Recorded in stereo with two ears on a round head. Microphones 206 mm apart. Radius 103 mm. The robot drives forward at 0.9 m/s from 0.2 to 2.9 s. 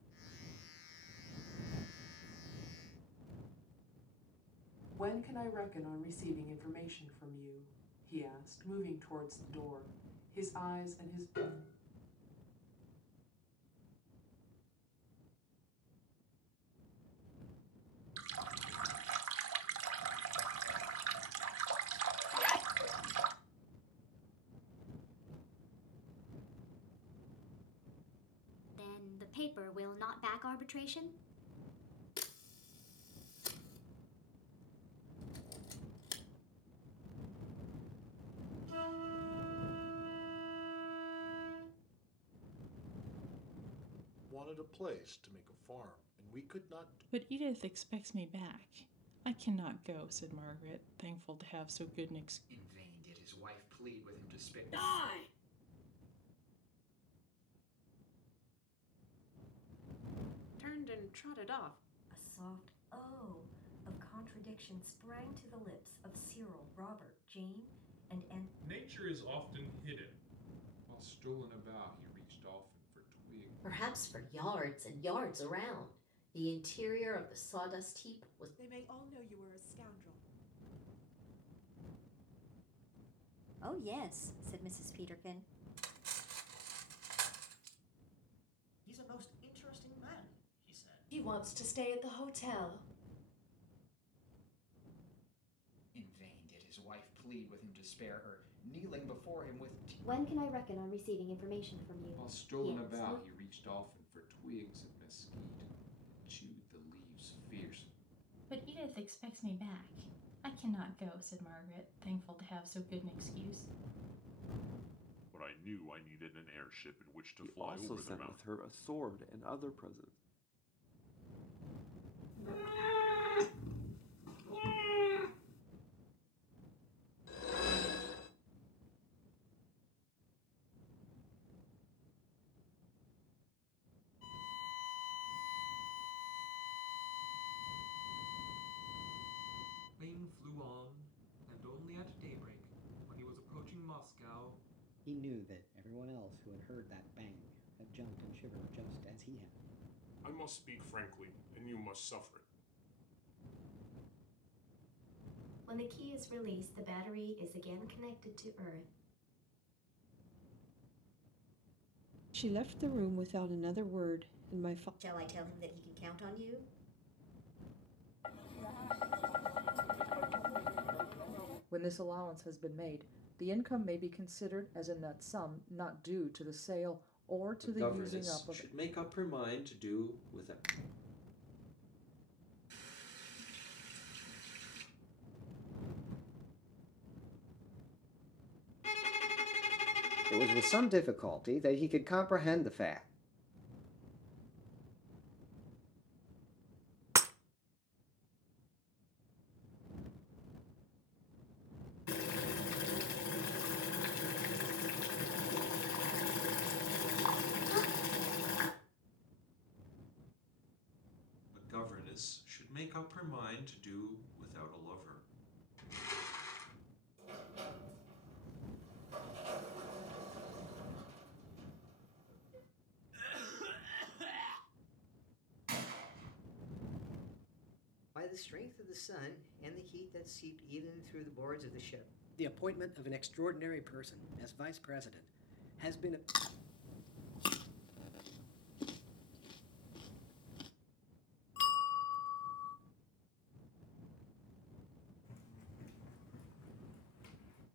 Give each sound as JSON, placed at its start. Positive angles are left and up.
{"t": 5.0, "sound": "a woman speaking", "side_deg": 15, "distance_m": 3.5}
{"t": 11.3, "sound": "a piano", "side_deg": 50, "distance_m": 5.5}
{"t": 18.2, "sound": "a running tap", "side_deg": -65, "distance_m": 0.9}
{"t": 22.3, "sound": "a zipper", "side_deg": 5, "distance_m": 0.7}
{"t": 28.7, "sound": "a woman speaking", "side_deg": 60, "distance_m": 1.2}
{"t": 32.2, "sound": "a camera shutter", "side_deg": 20, "distance_m": 1.7}
{"t": 38.7, "sound": "a flute", "side_deg": -65, "distance_m": 0.9}
{"t": 44.3, "sound": "a man speaking", "side_deg": 0, "distance_m": 1.4}
{"t": 47.1, "sound": "a woman speaking", "side_deg": -30, "distance_m": 0.6}
{"t": 52.5, "sound": "a man speaking", "side_deg": -70, "distance_m": 7.0}
{"t": 54.7, "sound": "a shout", "side_deg": 30, "distance_m": 0.9}
{"t": 60.6, "sound": "a woman speaking", "side_deg": 55, "distance_m": 1.3}
{"t": 62.1, "sound": "a woman speaking", "side_deg": 5, "distance_m": 3.5}
{"t": 68.6, "sound": "a man speaking", "side_deg": -65, "distance_m": 7.5}
{"t": 70.9, "sound": "a man speaking", "side_deg": -50, "distance_m": 4.0}
{"t": 73.6, "sound": "a woman speaking", "side_deg": 20, "distance_m": 3.0}
{"t": 78.6, "sound": "a woman speaking", "side_deg": 30, "distance_m": 1.5}
{"t": 83.6, "sound": "a woman speaking", "side_deg": -10, "distance_m": 1.0}
{"t": 85.8, "sound": "cutlery clinking", "side_deg": -75, "distance_m": 1.4}
{"t": 88.9, "sound": "a man speaking", "side_deg": 70, "distance_m": 3.5}
{"t": 91.1, "sound": "a woman speaking", "side_deg": 35, "distance_m": 3.0}
{"t": 95.9, "sound": "a man speaking", "side_deg": 35, "distance_m": 4.0}
{"t": 100.0, "sound": "a woman speaking", "side_deg": 30, "distance_m": 1.3}
{"t": 102.2, "sound": "a man speaking", "side_deg": 40, "distance_m": 4.5}
{"t": 108.5, "sound": "a woman speaking", "side_deg": -5, "distance_m": 3.0}
{"t": 115.3, "sound": "a man speaking", "side_deg": 5, "distance_m": 0.9}
{"t": 117.4, "sound": "a man speaking", "side_deg": 10, "distance_m": 0.8}
{"t": 122.3, "sound": "a cat meowing", "side_deg": 75, "distance_m": 3.0}
{"t": 127.3, "sound": "a whoosh", "side_deg": 60, "distance_m": 2.0}
{"t": 134.2, "sound": "a violin", "side_deg": 60, "distance_m": 0.8}
{"t": 140.0, "sound": "a man speaking", "side_deg": -70, "distance_m": 6.5}
{"t": 145.1, "sound": "a man speaking", "side_deg": -30, "distance_m": 0.6}
{"t": 150.2, "sound": "a man speaking", "side_deg": 30, "distance_m": 2.0}
{"t": 155.7, "sound": "a woman speaking", "side_deg": -80, "distance_m": 6.0}
{"t": 162.3, "sound": "a woman speaking", "side_deg": -25, "distance_m": 0.6}
{"t": 165.0, "sound": "a woman speaking", "side_deg": -45, "distance_m": 2.5}
{"t": 168.2, "sound": "tapping", "side_deg": 25, "distance_m": 0.6}
{"t": 171.7, "sound": "a woman speaking", "side_deg": -15, "distance_m": 0.7}
{"t": 177.6, "sound": "a man speaking", "side_deg": 30, "distance_m": 1.6}
{"t": 180.6, "sound": "a finger snap", "side_deg": -5, "distance_m": 0.7}
{"t": 182.7, "sound": "a running tap", "side_deg": -75, "distance_m": 7.0}
{"t": 188.8, "sound": "a violin", "side_deg": 30, "distance_m": 0.6}
{"t": 190.3, "sound": "a man speaking", "side_deg": 5, "distance_m": 0.6}
{"t": 197.2, "sound": "breaking glass", "side_deg": -15, "distance_m": 0.5}
{"t": 202.1, "sound": "boiling", "side_deg": 65, "distance_m": 6.0}
{"t": 207.7, "sound": "a gasp", "side_deg": 55, "distance_m": 2.0}
{"t": 211.5, "sound": "a man speaking", "side_deg": 60, "distance_m": 6.0}
{"t": 215.8, "sound": "crushing", "side_deg": 15, "distance_m": 2.5}
{"t": 217.2, "sound": "a sliding door", "side_deg": -30, "distance_m": 1.0}
{"t": 223.1, "sound": "a cough", "side_deg": -35, "distance_m": 1.2}
{"t": 225.7, "sound": "a gunshot", "side_deg": -45, "distance_m": 5.0}
{"t": 228.2, "sound": "a man speaking", "side_deg": 55, "distance_m": 1.7}
{"t": 232.4, "sound": "a man speaking", "side_deg": 50, "distance_m": 0.8}
{"t": 236.3, "sound": "chewing", "side_deg": 20, "distance_m": 0.6}
{"t": 241.6, "sound": "a bell", "side_deg": 50, "distance_m": 1.4}
{"t": 245.2, "sound": "running footsteps", "side_deg": 25, "distance_m": 3.0}